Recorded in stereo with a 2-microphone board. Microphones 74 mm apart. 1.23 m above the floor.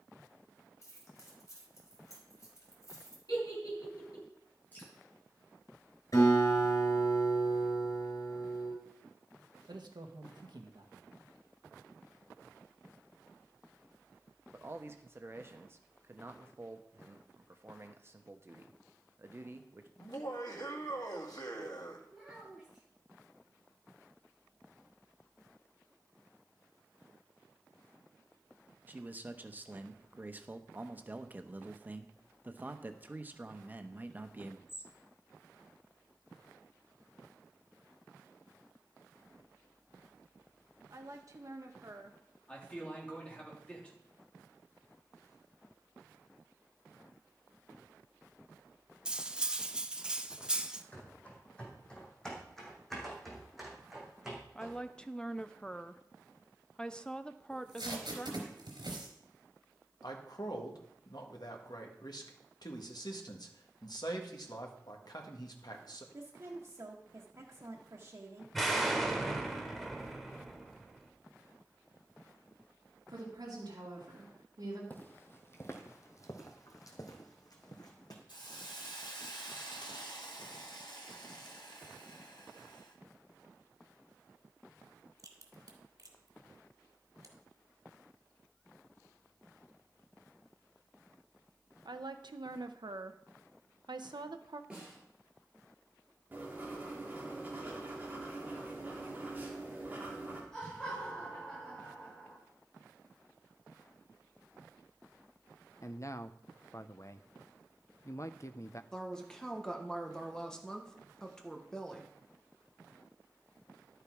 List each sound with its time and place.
0.8 s keys jangling: 50° left (ahead or behind), 3 m
3.3 s a giggle: 55° left (ahead or behind), 4.5 m
4.7 s dripping: 25° left (ahead or behind), 6 m
6.1 s a guitar: 50° left (ahead or behind), 5 m
9.7 s a man speaking: 80° right, 1.4 m
14.5 s a man speaking: 35° right (ahead or behind), 1.0 m
20.0 s laughter: 60° left (ahead or behind), 2 m
22.1 s a child speaking: centre (ahead or behind), 6.5 m
28.9 s a man speaking: 25° right (ahead or behind), 0.8 m
34.7 s a bird: 30° left (ahead or behind), 0.6 m
40.9 s a woman speaking: 45° right (ahead or behind), 1.4 m
42.5 s a man speaking: 20° left (ahead or behind), 3 m
49.0 s cutlery clinking: 10° right (ahead or behind), 0.6 m
50.9 s running footsteps: 20° left (ahead or behind), 3.5 m; by 54.8 s 10° right (ahead or behind), 4 m
54.5 s a woman speaking: 15° left (ahead or behind), 0.6 m
57.5 s tape being pulled: 85° right, 4 m
60.0 s a man speaking: 65° left (ahead or behind), 1.7 m
66.1 s a woman speaking: 55° right (ahead or behind), 1.2 m
68.5 s an explosion: centre (ahead or behind), 1.6 m
73.1 s a woman speaking: 75° right (ahead or behind), 3 m
74.9 s footsteps: 25° left (ahead or behind), 1.6 m; by 78.2 s 65° left (ahead or behind), 2.5 m
78.3 s a hiss: 80° left, 1.5 m
85.2 s a crack: 60° right (ahead or behind), 2.0 m
91.8 s a woman speaking: 85° right, 0.9 m
94.7 s a snare drum: 10° right (ahead or behind), 6 m
96.3 s writing: 25° right (ahead or behind), 2.5 m
100.5 s laughter: 15° left (ahead or behind), 5 m
105.8 s a man speaking: 45° left (ahead or behind), 0.6 m
108.9 s a woman speaking: 10° left (ahead or behind), 1.1 m